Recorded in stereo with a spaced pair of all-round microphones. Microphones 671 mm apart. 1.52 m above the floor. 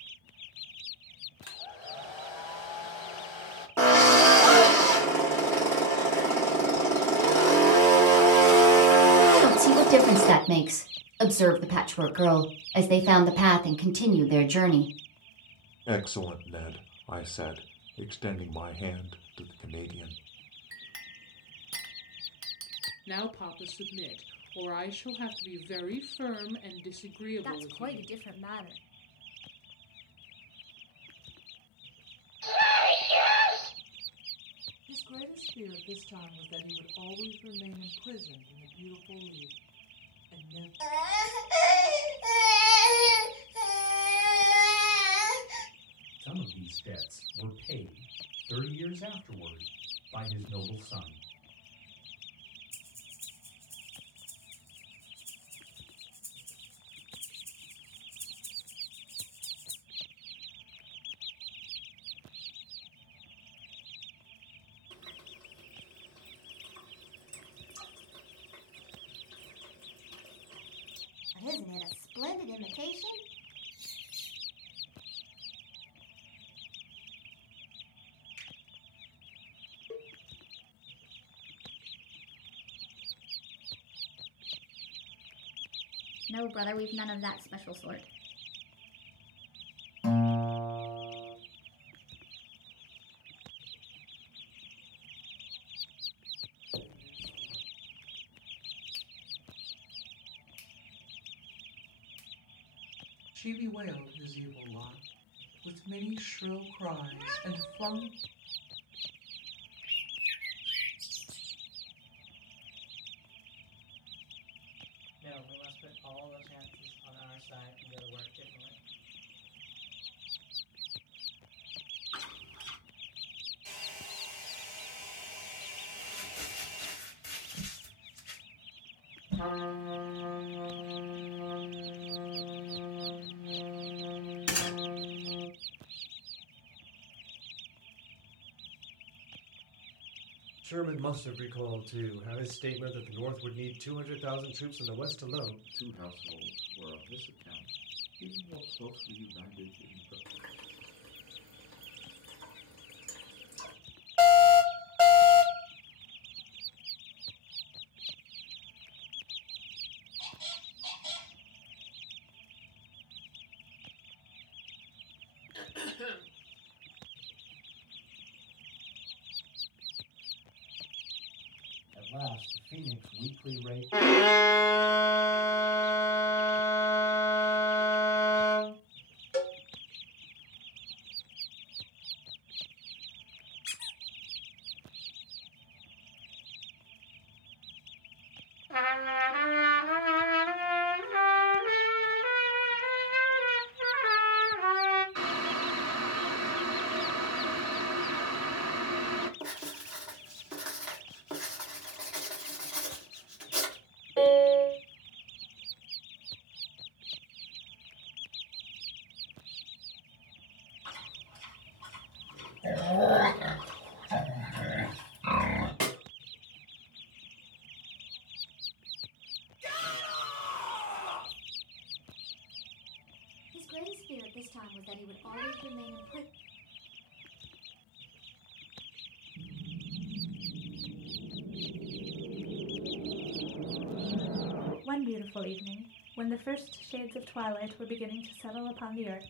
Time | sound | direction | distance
1.4 | a hair dryer | 40° left (ahead or behind) | 0.9 m
3.8 | a drill | 5° left (ahead or behind) | 1.9 m
9.3 | a woman speaking | 60° right (ahead or behind) | 1.3 m
15.9 | a man speaking | 10° left (ahead or behind) | 0.5 m
20.7 | a clink | 20° right (ahead or behind) | 0.5 m
23.1 | a woman speaking | 15° left (ahead or behind) | 0.5 m
27.4 | a woman speaking | 55° left (ahead or behind) | 0.6 m
32.4 | a scream | 20° right (ahead or behind) | 0.7 m
34.9 | a woman speaking | 10° right (ahead or behind) | 1.4 m
40.8 | a baby crying | 55° left (ahead or behind) | 1.3 m
46.2 | a man speaking | 5° right (ahead or behind) | 2.5 m
52.7 | breathing | 5° right (ahead or behind) | 0.6 m
64.9 | a running tap | 5° right (ahead or behind) | 2 m
71.3 | a woman speaking | 30° left (ahead or behind) | 0.7 m
73.7 | a bird | 5° right (ahead or behind) | 0.8 m
78.4 | a finger snap | 10° right (ahead or behind) | 1.6 m
79.9 | a cowbell | 5° left (ahead or behind) | 0.8 m
86.3 | a woman speaking | 20° left (ahead or behind) | 0.6 m
90.0 | a guitar | 10° left (ahead or behind) | 2.0 m
96.7 | a finger snap | 60° left (ahead or behind) | 0.9 m
103.3 | a woman speaking | 40° right (ahead or behind) | 1.9 m
107.1 | a cat meowing | 35° left (ahead or behind) | 1.1 m
109.8 | a bird | 20° right (ahead or behind) | 0.8 m
115.2 | a man speaking | 10° left (ahead or behind) | 1.8 m
122.1 | chewing | 20° left (ahead or behind) | 0.7 m
123.7 | a hair dryer | 10° right (ahead or behind) | 1.4 m
126.0 | crumpling | 50° left (ahead or behind) | 1.4 m
127.6 | a whoosh | 75° right (ahead or behind) | 0.9 m
129.3 | a trumpet | 40° left (ahead or behind) | 1.6 m
134.5 | a gunshot | 20° left (ahead or behind) | 1.2 m
140.6 | a man speaking | 50° right (ahead or behind) | 1.0 m
145.7 | a man speaking | 20° right (ahead or behind) | 1.7 m
150.2 | a running tap | 15° right (ahead or behind) | 2 m
154.2 | an alarm | 45° right (ahead or behind) | 1.8 m
160.2 | a squeak | 10° left (ahead or behind) | 2.5 m
165.5 | throat clearing | 5° left (ahead or behind) | 1.0 m
171.9 | a man speaking | 5° right (ahead or behind) | 2.5 m
173.9 | a violin | 5° left (ahead or behind) | 0.6 m
179.3 | a cowbell | 40° right (ahead or behind) | 1.8 m
183.7 | a squeak | 15° left (ahead or behind) | 0.9 m
188.7 | a trumpet | 15° right (ahead or behind) | 0.7 m
195.2 | boiling | 25° right (ahead or behind) | 0.6 m
199.4 | writing | centre (ahead or behind) | 1.7 m
204.2 | a piano | 50° right (ahead or behind) | 1.3 m
210.8 | chewing | 35° right (ahead or behind) | 1.7 m
215.8 | a snare drum | 30° right (ahead or behind) | 1.4 m
219.6 | a shout | 25° right (ahead or behind) | 1.7 m
223.5 | a woman speaking | 5° left (ahead or behind) | 1.6 m
225.2 | a cat meowing | 20° right (ahead or behind) | 2.5 m
229.4 | a whoosh | 40° right (ahead or behind) | 1.9 m
234.8 | a woman speaking | 5° left (ahead or behind) | 0.8 m